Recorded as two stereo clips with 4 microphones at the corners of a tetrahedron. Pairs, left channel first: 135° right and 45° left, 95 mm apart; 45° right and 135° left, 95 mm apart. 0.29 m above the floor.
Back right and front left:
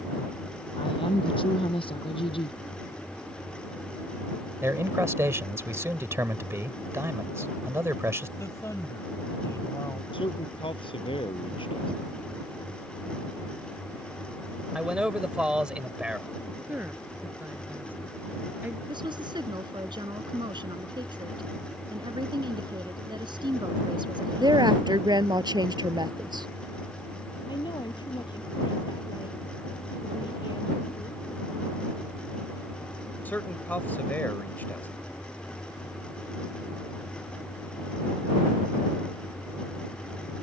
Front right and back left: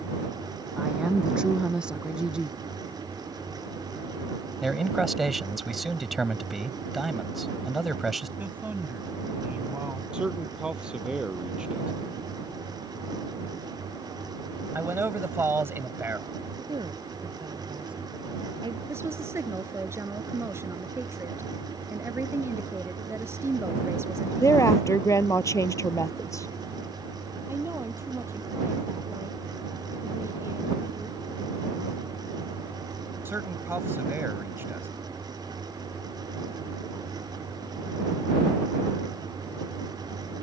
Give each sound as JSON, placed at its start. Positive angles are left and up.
{"t": 0.8, "sound": "a woman speaking", "azimuth_deg": -145}
{"t": 4.6, "sound": "a man speaking", "azimuth_deg": 45}
{"t": 8.4, "sound": "a man speaking", "azimuth_deg": -170}
{"t": 10.1, "sound": "a man speaking", "azimuth_deg": -145}
{"t": 14.8, "sound": "a man speaking", "azimuth_deg": 115}
{"t": 16.7, "sound": "a woman speaking", "azimuth_deg": 110}
{"t": 18.9, "sound": "a woman speaking", "azimuth_deg": 75}
{"t": 24.4, "sound": "a woman speaking", "azimuth_deg": 10}
{"t": 27.5, "sound": "a woman speaking", "azimuth_deg": -165}
{"t": 33.2, "sound": "a man speaking", "azimuth_deg": 170}